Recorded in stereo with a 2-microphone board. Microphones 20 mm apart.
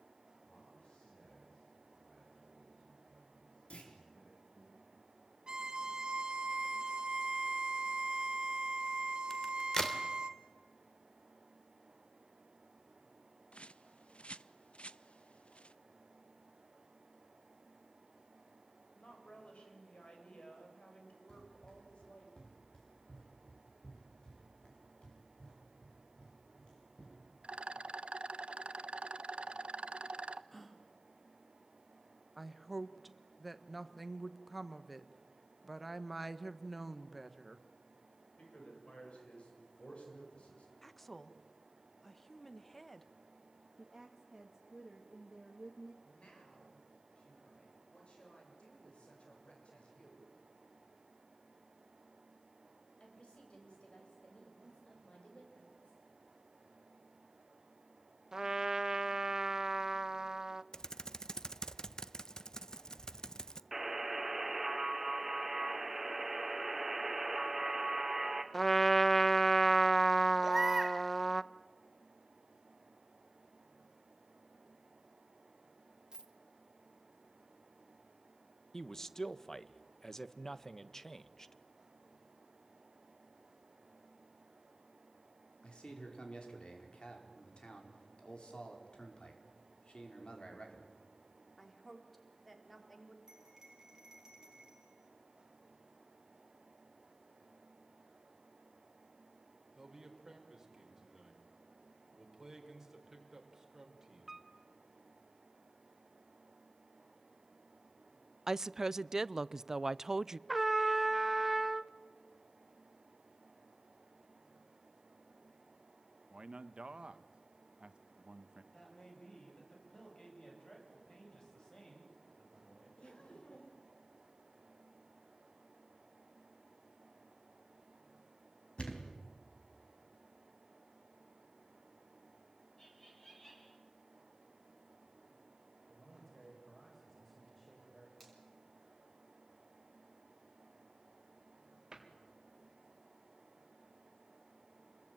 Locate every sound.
0.5 s a man speaking: 80° left, 9.5 m; by 4.7 s 90° left, 14.5 m
3.7 s a clunk: 85° left, 4.5 m
5.5 s a violin: 50° right (ahead or behind), 1.9 m
9.3 s a crack: 30° left (ahead or behind), 2.5 m
13.5 s a bird: 80° left, 0.5 m
18.9 s a woman speaking: 80° left, 6.5 m
21.3 s running footsteps: 40° left (ahead or behind), 9 m; by 27.2 s 70° left (ahead or behind), 10.5 m
27.4 s a rattle: 75° right (ahead or behind), 0.9 m
30.5 s a gasp: 10° left (ahead or behind), 3 m
32.4 s a woman speaking: centre (ahead or behind), 1.5 m
38.4 s a man speaking: 85° left, 6.5 m
40.8 s a woman speaking: 10° left (ahead or behind), 1.3 m
43.8 s a woman speaking: 15° right (ahead or behind), 1.9 m
46.0 s a man speaking: 70° left (ahead or behind), 7 m
53.0 s a woman speaking: 70° left (ahead or behind), 8.5 m
58.3 s a trumpet: 30° right (ahead or behind), 0.7 m
60.7 s typing on a keyboard: 40° left (ahead or behind), 0.6 m
63.7 s a buzzer: 10° right (ahead or behind), 2.5 m
68.5 s a trumpet: 10° left (ahead or behind), 0.7 m
70.4 s a baby crying: 10° right (ahead or behind), 4 m
76.1 s a dropped coin: 40° right (ahead or behind), 1.3 m
78.7 s a man speaking: 25° left (ahead or behind), 1.1 m
85.6 s a man speaking: 60° left (ahead or behind), 5 m
91.6 s a woman speaking: 5° left (ahead or behind), 3.5 m
93.3 s a bell: 25° right (ahead or behind), 5.5 m
99.8 s a man speaking: 20° right (ahead or behind), 5 m
104.3 s a piano: 10° right (ahead or behind), 1.4 m
108.5 s a woman speaking: 25° right (ahead or behind), 0.5 m
110.5 s a trumpet: 5° right (ahead or behind), 0.9 m
116.3 s a man speaking: 55° right (ahead or behind), 1.2 m
118.7 s a man speaking: 45° left (ahead or behind), 10 m
123.0 s laughter: 65° left (ahead or behind), 4 m
128.8 s a thud: 65° left (ahead or behind), 3.5 m
132.8 s laughter: 25° left (ahead or behind), 8.5 m
135.9 s a man speaking: 5° left (ahead or behind), 5.5 m
138.2 s a finger snap: 10° left (ahead or behind), 6.5 m
141.9 s a cupboard door: 35° right (ahead or behind), 3.5 m